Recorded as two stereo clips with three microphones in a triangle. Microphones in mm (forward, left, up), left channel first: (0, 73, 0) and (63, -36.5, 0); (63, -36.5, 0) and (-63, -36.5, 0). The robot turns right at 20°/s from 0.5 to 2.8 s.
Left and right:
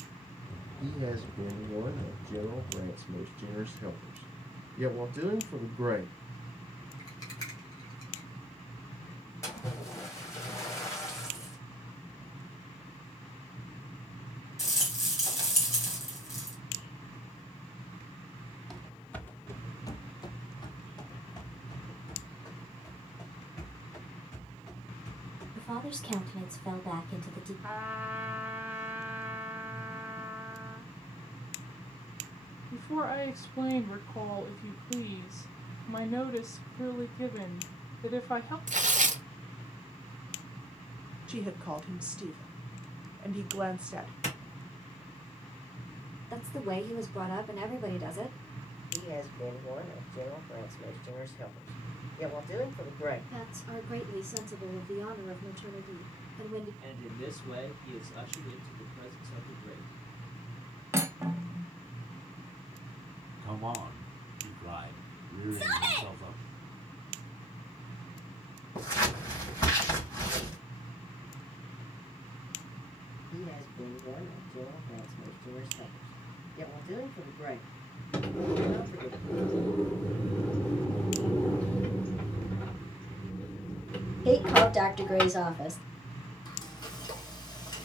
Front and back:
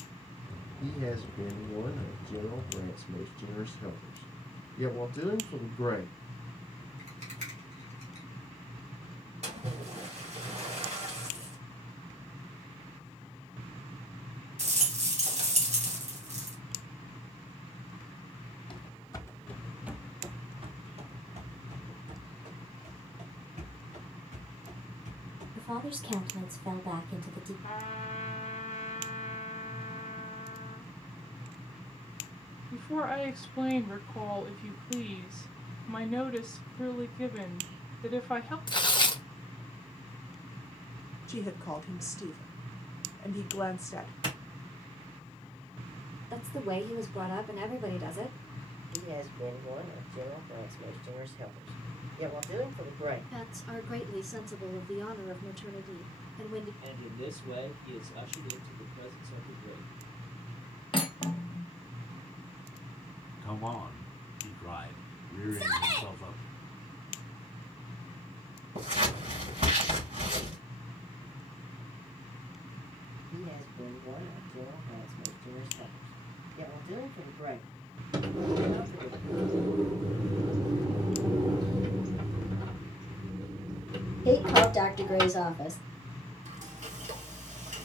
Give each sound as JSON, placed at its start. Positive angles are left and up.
{"t": 0.8, "sound": "a man speaking", "azimuth_deg": -30, "distance_m": 1.3}
{"t": 7.0, "sound": "a rattle", "azimuth_deg": 180, "distance_m": 2.5}
{"t": 9.4, "sound": "a splash", "azimuth_deg": -175, "distance_m": 2.0}
{"t": 14.6, "sound": "a rattle", "azimuth_deg": -175, "distance_m": 2.0}
{"t": 18.7, "sound": "running footsteps", "azimuth_deg": 30, "distance_m": 0.7}
{"t": 25.6, "sound": "a woman speaking", "azimuth_deg": -165, "distance_m": 1.4}
{"t": 27.6, "sound": "a trumpet", "azimuth_deg": 15, "distance_m": 0.9}
{"t": 32.7, "sound": "a woman speaking", "azimuth_deg": 75, "distance_m": 0.8}
{"t": 38.7, "sound": "tearing paper", "azimuth_deg": -55, "distance_m": 0.6}
{"t": 41.3, "sound": "a woman speaking", "azimuth_deg": 10, "distance_m": 0.7}
{"t": 44.2, "sound": "a clap", "azimuth_deg": 140, "distance_m": 1.8}
{"t": 46.3, "sound": "a woman speaking", "azimuth_deg": 145, "distance_m": 1.5}
{"t": 48.9, "sound": "a man speaking", "azimuth_deg": 180, "distance_m": 1.5}
{"t": 53.3, "sound": "a woman speaking", "azimuth_deg": -90, "distance_m": 1.4}
{"t": 56.8, "sound": "a man speaking", "azimuth_deg": 170, "distance_m": 4.0}
{"t": 60.9, "sound": "cutlery clinking", "azimuth_deg": 0, "distance_m": 0.6}
{"t": 63.4, "sound": "a man speaking", "azimuth_deg": -65, "distance_m": 1.0}
{"t": 65.5, "sound": "a shout", "azimuth_deg": 135, "distance_m": 2.0}
{"t": 68.8, "sound": "scissors", "azimuth_deg": 180, "distance_m": 4.0}
{"t": 73.3, "sound": "a man speaking", "azimuth_deg": 170, "distance_m": 2.5}
{"t": 78.1, "sound": "a sliding door", "azimuth_deg": -170, "distance_m": 1.1}
{"t": 84.2, "sound": "a woman speaking", "azimuth_deg": 25, "distance_m": 1.4}
{"t": 86.5, "sound": "frying", "azimuth_deg": 175, "distance_m": 1.1}